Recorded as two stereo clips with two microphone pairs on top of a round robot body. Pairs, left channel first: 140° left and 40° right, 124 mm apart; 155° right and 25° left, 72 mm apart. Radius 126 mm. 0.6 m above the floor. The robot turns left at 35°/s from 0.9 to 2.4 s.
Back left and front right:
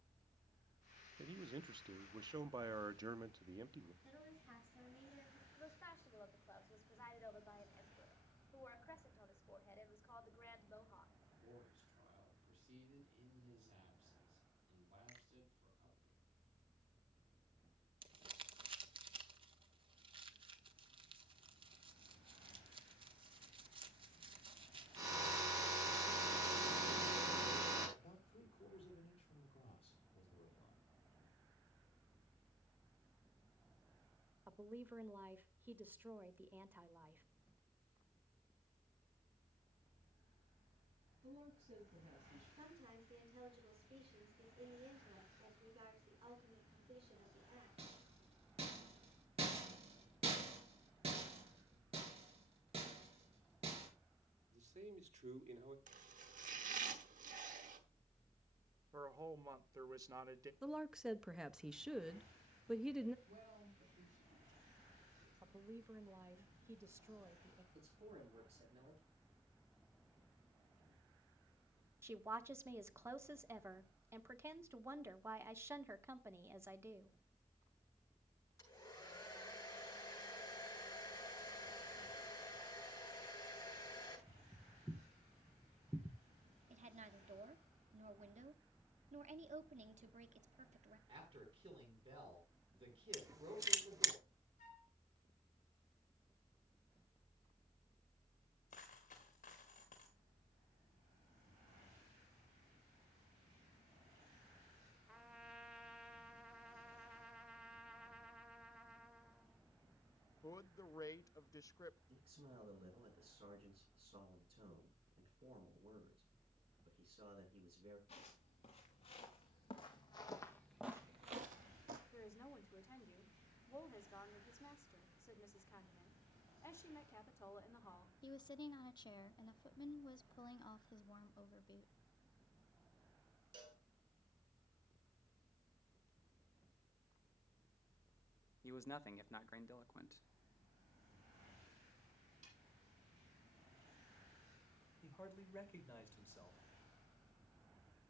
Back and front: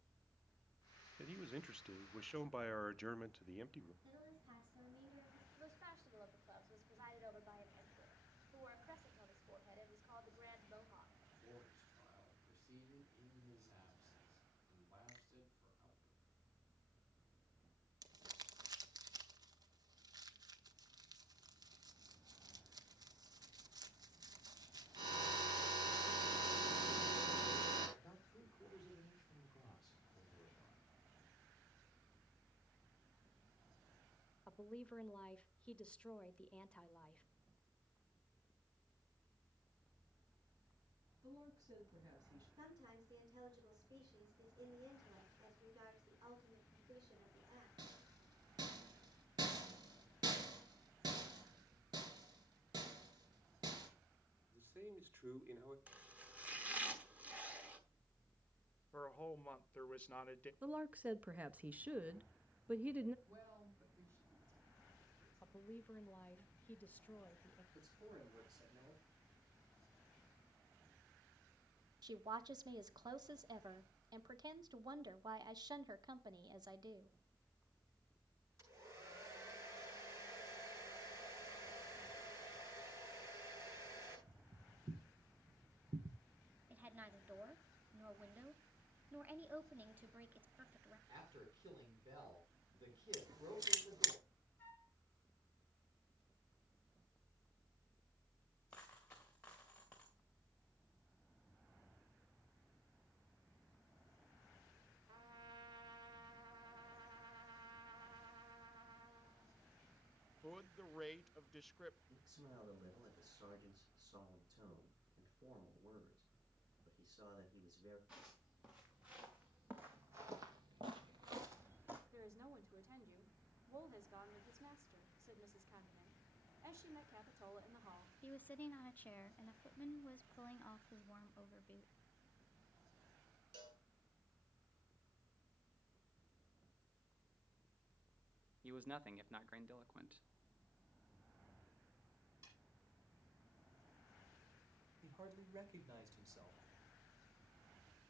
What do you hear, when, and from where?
1.2 s a man speaking: 30° right, 0.7 m; by 3.9 s 75° right, 0.7 m
4.0 s a woman speaking: 40° left, 7.5 m
5.5 s a woman speaking: 70° left, 2.5 m
11.4 s a man speaking: 20° right, 9 m
15.1 s a finger snap: 10° left, 4.5 m
18.0 s crumpling: 5° left, 1.3 m
24.9 s a drill: 25° left, 7.5 m
28.0 s a man speaking: 115° left, 2.5 m
34.5 s a woman speaking: 105° right, 1.2 m
41.2 s a woman speaking: 5° right, 9.5 m
42.6 s a woman speaking: 5° left, 9.5 m
47.8 s a rattle: straight ahead, 5 m
54.5 s a man speaking: 35° right, 2 m
55.9 s chopping: 45° right, 1.8 m
58.9 s a man speaking: 95° right, 0.9 m
60.6 s a woman speaking: 50° left, 0.8 m
63.2 s a woman speaking: 25° right, 7 m
65.4 s a woman speaking: 105° right, 1.1 m
67.7 s a man speaking: straight ahead, 8 m
72.0 s a woman speaking: 30° left, 1.4 m
78.6 s a hair dryer: 70° left, 8 m
84.3 s footsteps: 40° left, 3 m; by 86.2 s 50° left, 1.6 m
86.7 s a woman speaking: 40° right, 1.3 m
91.1 s a man speaking: 5° left, 9.5 m
93.1 s crushing: 20° left, 1.8 m
94.6 s a flute: 135° left, 5 m
98.7 s a dropped coin: 130° left, 3 m
105.1 s a trumpet: 45° left, 1.6 m
110.4 s a man speaking: 115° left, 0.6 m
112.1 s a man speaking: straight ahead, 9 m
118.1 s footsteps: 100° left, 4 m; by 122.0 s 45° right, 1.6 m
122.1 s a woman speaking: 70° left, 2 m
128.2 s a woman speaking: 150° left, 0.9 m
133.5 s a cowbell: 10° left, 3 m
138.6 s a man speaking: 85° left, 0.9 m
142.4 s a snare drum: 25° right, 8 m
145.0 s a man speaking: 65° left, 3 m